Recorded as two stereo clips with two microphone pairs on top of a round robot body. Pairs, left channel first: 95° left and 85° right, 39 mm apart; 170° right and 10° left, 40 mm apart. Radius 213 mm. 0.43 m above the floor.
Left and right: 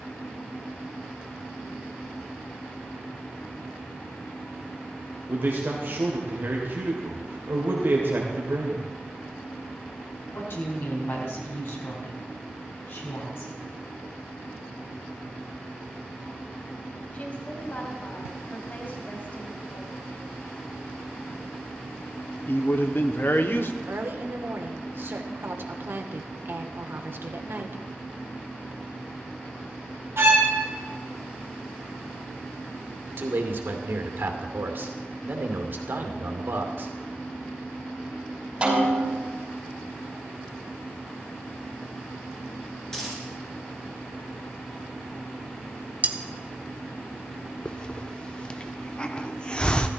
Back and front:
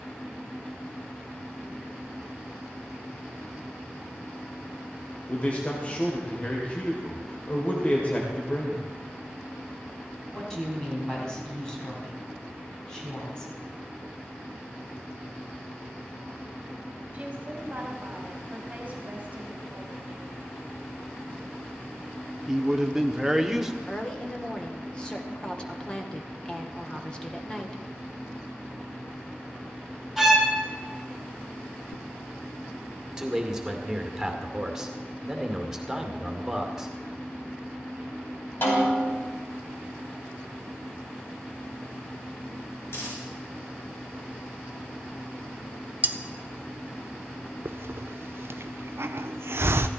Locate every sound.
5.3 s a man speaking: 115° right, 2.5 m
10.3 s a woman speaking: 110° left, 4.5 m
17.1 s a woman speaking: 55° left, 3 m
22.5 s a man speaking: 85° left, 1.4 m
23.9 s a woman speaking: 100° right, 2 m
30.2 s a violin: 85° right, 3.5 m
33.1 s a man speaking: 70° right, 2.5 m
38.6 s a snare drum: 145° right, 6 m
42.9 s a dropped coin: 170° left, 4.5 m
46.0 s cutlery clinking: 40° right, 0.8 m
47.6 s a hiss: 30° left, 0.6 m